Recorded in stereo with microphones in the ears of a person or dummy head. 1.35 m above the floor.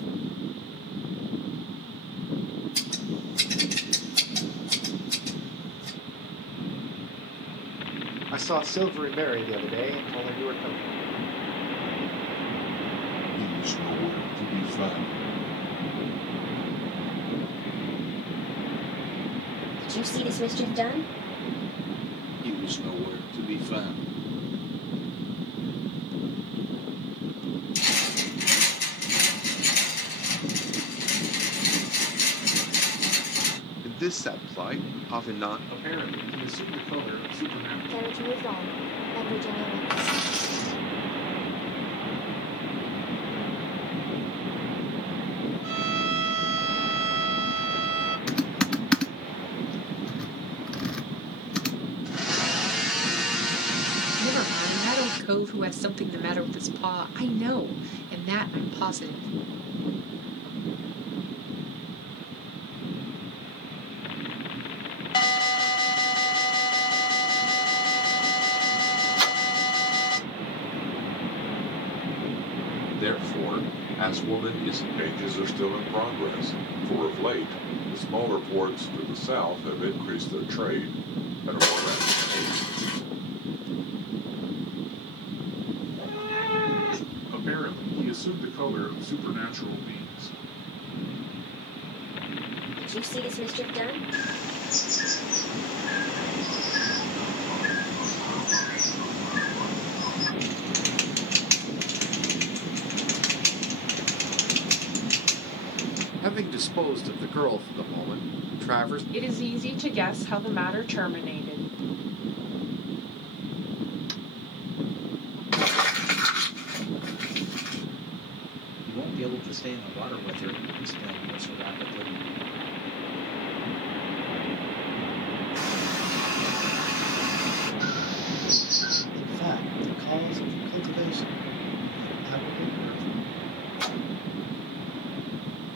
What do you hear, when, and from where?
2.8 s scissors: 30° right (ahead or behind), 2.5 m
8.3 s a man speaking: 20° right (ahead or behind), 1.0 m
13.4 s a man speaking: 20° left (ahead or behind), 1.4 m
19.8 s a woman speaking: 5° right (ahead or behind), 1.6 m
22.4 s a man speaking: 25° right (ahead or behind), 1.2 m
27.8 s a rattle: 45° left (ahead or behind), 0.8 m
33.8 s a man speaking: 5° left (ahead or behind), 0.5 m
35.7 s a man speaking: 35° right (ahead or behind), 1.7 m
37.9 s a woman speaking: 10° left (ahead or behind), 0.8 m
39.9 s a dropped coin: 5° right (ahead or behind), 1.2 m
45.6 s a violin: 50° right (ahead or behind), 0.9 m
48.3 s typing on a keyboard: 10° left (ahead or behind), 0.5 m
52.0 s a blender: 10° right (ahead or behind), 0.7 m
54.2 s a woman speaking: 45° right (ahead or behind), 0.6 m
65.1 s an alarm: 20° left (ahead or behind), 0.9 m
69.2 s a splash: 20° right (ahead or behind), 1.0 m
72.9 s a man speaking: 25° left (ahead or behind), 1.3 m
75.0 s a man speaking: 25° right (ahead or behind), 1.7 m
81.6 s crushing: 20° left (ahead or behind), 0.7 m
85.8 s a cat meowing: 25° right (ahead or behind), 2.5 m
87.3 s a man speaking: 70° right (ahead or behind), 1.1 m
92.8 s a woman speaking: centre (ahead or behind), 2.5 m
94.1 s a bird: 40° left (ahead or behind), 0.8 m
100.4 s typing on a keyboard: 20° right (ahead or behind), 0.5 m
106.2 s a man speaking: 65° right (ahead or behind), 0.6 m
109.1 s a woman speaking: 5° right (ahead or behind), 1.8 m
114.1 s tapping: 15° right (ahead or behind), 1.2 m
115.5 s crumpling: 5° left (ahead or behind), 2 m
118.9 s a man speaking: 45° right (ahead or behind), 1.1 m
125.5 s a running tap: 20° right (ahead or behind), 1.1 m
127.8 s a bird: 20° right (ahead or behind), 1.7 m
129.1 s a man speaking: 80° right, 1.2 m
133.8 s a splash: 5° right (ahead or behind), 2.5 m